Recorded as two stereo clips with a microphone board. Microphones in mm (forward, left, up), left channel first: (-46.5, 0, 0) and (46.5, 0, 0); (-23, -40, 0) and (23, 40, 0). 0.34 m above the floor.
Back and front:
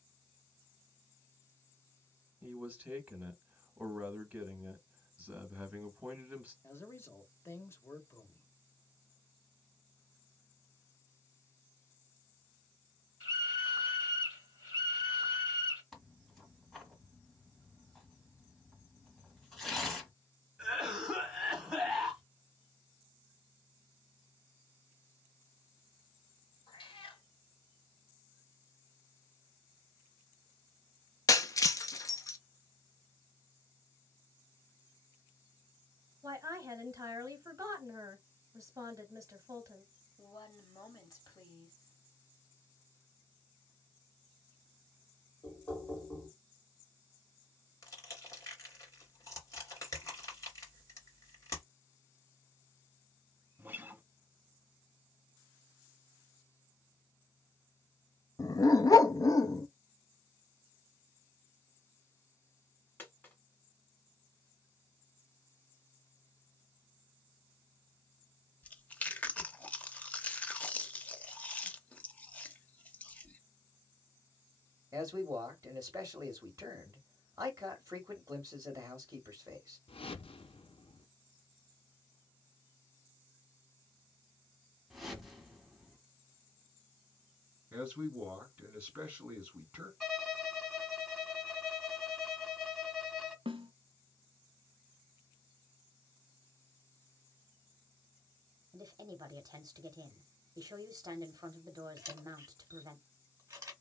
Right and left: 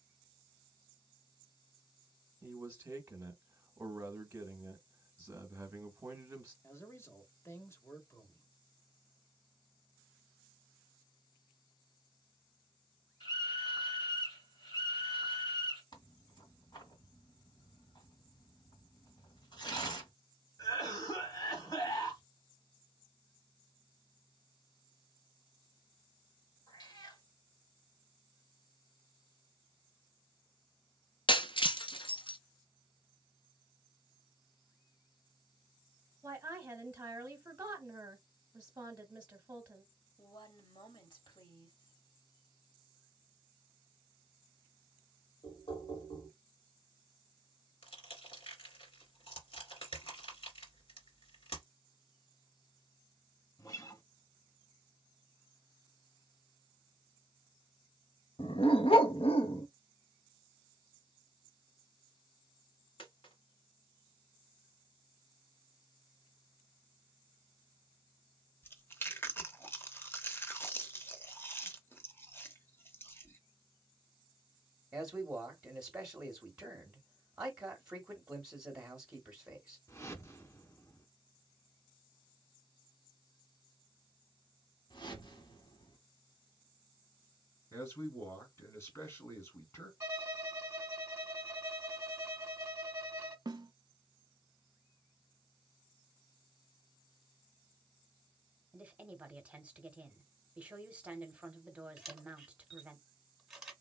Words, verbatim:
He was taking it, or rather getting it, Zeb having appointed himself. As a result, things were booming. Why, I had entirely forgotten her, responded Mister Fulton. One moment, please. As we walked, and especially as we turned, I caught frequent glimpses of the housekeeper's face. As we walked, and especially as we turned. And if anybody attempts to get in, be sure you stand in front of the doors they mount to prevent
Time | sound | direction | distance
2.4 | a man speaking | 60° left | 0.9 m
6.6 | a man speaking | 150° right | 1.0 m
13.2 | a scream | 130° right | 2 m
15.9 | tearing paper | 95° right | 1.8 m
20.6 | a cough | 85° right | 1.5 m
26.7 | a cat meowing | 160° right | 1.0 m
31.3 | breaking glass | 130° right | 0.5 m
36.2 | a woman speaking | 10° left | 1.0 m
40.2 | a woman speaking | 135° right | 2.5 m
45.4 | knocking | 110° right | 2.0 m
47.8 | crushing | 125° right | 2 m
53.6 | a guitar | 70° right | 0.5 m
58.4 | a dog barking | 130° right | 0.5 m
63.0 | a dropped coin | 110° right | 1.8 m
68.6 | chewing | 130° right | 0.6 m
74.9 | a man speaking | 10° right | 1.1 m
79.9 | a whoosh | straight behind | 0.6 m
84.9 | a whoosh | 90° right | 1.0 m
87.7 | a man speaking | 75° right | 1.6 m
90.0 | a violin | 95° left | 0.9 m
93.5 | a snare drum | 15° left | 0.5 m
98.7 | a woman speaking | 10° right | 1.0 m
102.0 | a camera shutter | 25° right | 1.7 m